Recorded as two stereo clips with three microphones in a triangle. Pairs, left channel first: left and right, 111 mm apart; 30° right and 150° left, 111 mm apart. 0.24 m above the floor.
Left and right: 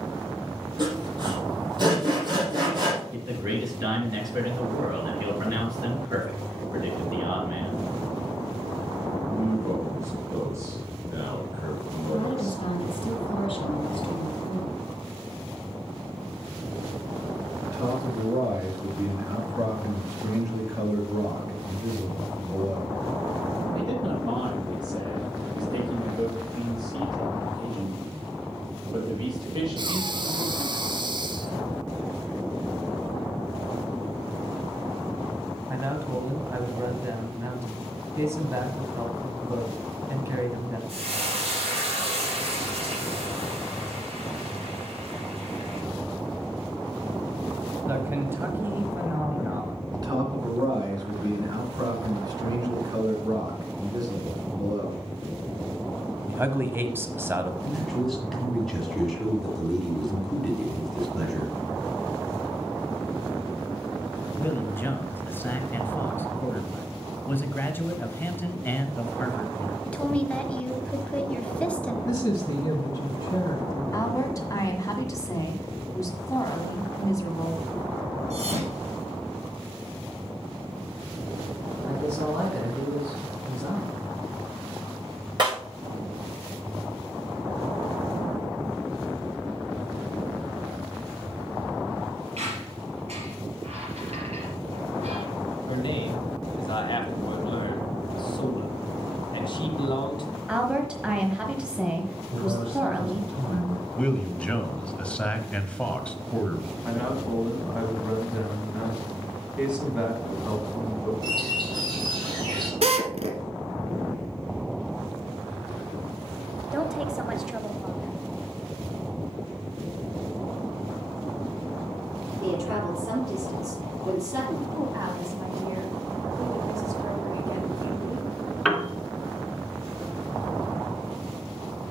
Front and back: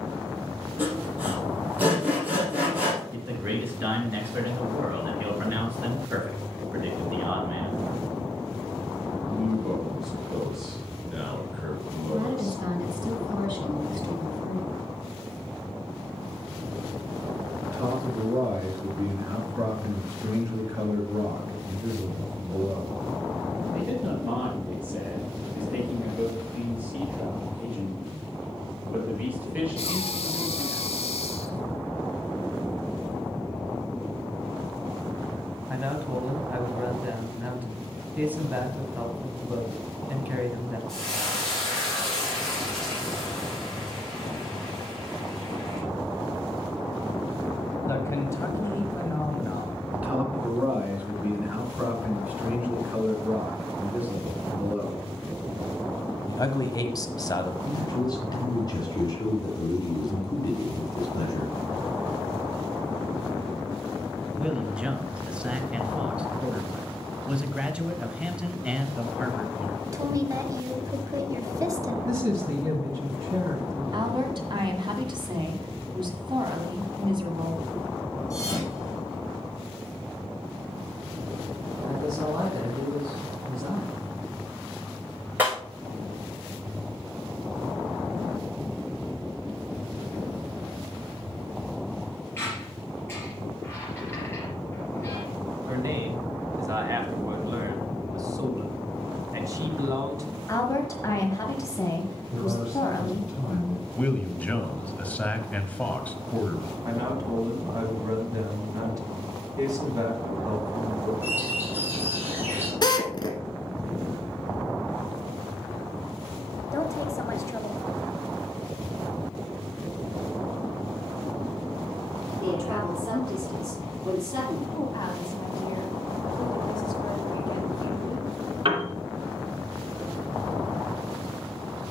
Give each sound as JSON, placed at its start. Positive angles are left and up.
{"t": 0.8, "sound": "sawing", "azimuth_deg": -135, "distance_m": 4.5}
{"t": 3.1, "sound": "a man speaking", "azimuth_deg": -140, "distance_m": 4.0}
{"t": 9.3, "sound": "a man speaking", "azimuth_deg": -125, "distance_m": 1.9}
{"t": 12.1, "sound": "a woman speaking", "azimuth_deg": 105, "distance_m": 2.5}
{"t": 17.6, "sound": "a man speaking", "azimuth_deg": -150, "distance_m": 3.5}
{"t": 23.7, "sound": "a man speaking", "azimuth_deg": -135, "distance_m": 4.5}
{"t": 29.8, "sound": "breathing", "azimuth_deg": -45, "distance_m": 0.5}
{"t": 35.7, "sound": "a man speaking", "azimuth_deg": -145, "distance_m": 1.8}
{"t": 40.9, "sound": "frying", "azimuth_deg": -115, "distance_m": 4.5}
{"t": 47.9, "sound": "a man speaking", "azimuth_deg": -45, "distance_m": 1.2}
{"t": 49.9, "sound": "a man speaking", "azimuth_deg": -135, "distance_m": 2.5}
{"t": 56.3, "sound": "a man speaking", "azimuth_deg": -35, "distance_m": 1.1}
{"t": 57.6, "sound": "a man speaking", "azimuth_deg": 0, "distance_m": 2.0}
{"t": 64.4, "sound": "a man speaking", "azimuth_deg": 90, "distance_m": 1.0}
{"t": 69.8, "sound": "a woman speaking", "azimuth_deg": 160, "distance_m": 1.3}
{"t": 72.0, "sound": "a man speaking", "azimuth_deg": 125, "distance_m": 1.6}
{"t": 73.9, "sound": "a woman speaking", "azimuth_deg": 135, "distance_m": 1.8}
{"t": 78.3, "sound": "a thud", "azimuth_deg": -90, "distance_m": 4.5}
{"t": 81.9, "sound": "a woman speaking", "azimuth_deg": -160, "distance_m": 3.0}
{"t": 85.4, "sound": "breaking glass", "azimuth_deg": -135, "distance_m": 5.0}
{"t": 92.4, "sound": "a squeak", "azimuth_deg": -95, "distance_m": 3.5}
{"t": 95.7, "sound": "a man speaking", "azimuth_deg": 105, "distance_m": 1.7}
{"t": 100.5, "sound": "a woman speaking", "azimuth_deg": -15, "distance_m": 1.2}
{"t": 102.3, "sound": "a man speaking", "azimuth_deg": -130, "distance_m": 5.5}
{"t": 104.0, "sound": "a man speaking", "azimuth_deg": 25, "distance_m": 1.0}
{"t": 106.8, "sound": "a man speaking", "azimuth_deg": -170, "distance_m": 2.5}
{"t": 111.2, "sound": "a bird", "azimuth_deg": -135, "distance_m": 3.5}
{"t": 112.8, "sound": "a drill", "azimuth_deg": -75, "distance_m": 1.2}
{"t": 116.7, "sound": "a woman speaking", "azimuth_deg": -10, "distance_m": 1.1}
{"t": 122.4, "sound": "a woman speaking", "azimuth_deg": -145, "distance_m": 5.0}
{"t": 124.7, "sound": "a woman speaking", "azimuth_deg": -45, "distance_m": 1.5}
{"t": 128.7, "sound": "a piano", "azimuth_deg": 180, "distance_m": 2.5}